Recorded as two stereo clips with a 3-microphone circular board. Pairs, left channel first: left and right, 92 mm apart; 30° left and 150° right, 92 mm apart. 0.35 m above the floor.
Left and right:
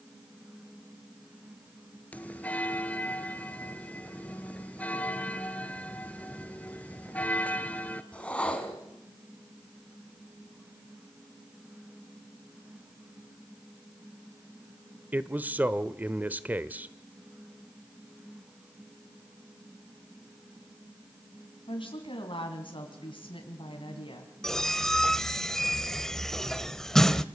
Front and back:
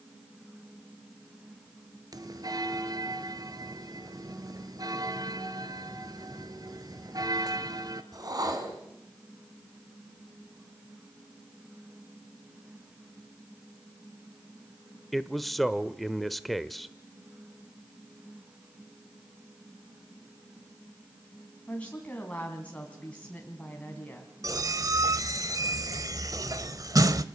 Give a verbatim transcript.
It was so in this case. Marshlicker allowed himself to be smitten by an idea.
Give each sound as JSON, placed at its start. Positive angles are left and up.
{"t": 2.1, "sound": "a bell", "azimuth_deg": 165, "distance_m": 1.2}
{"t": 8.1, "sound": "a whoosh", "azimuth_deg": 165, "distance_m": 3.0}
{"t": 15.1, "sound": "a man speaking", "azimuth_deg": -60, "distance_m": 0.9}
{"t": 21.7, "sound": "a woman speaking", "azimuth_deg": 105, "distance_m": 3.5}
{"t": 24.4, "sound": "a squeak", "azimuth_deg": 175, "distance_m": 0.9}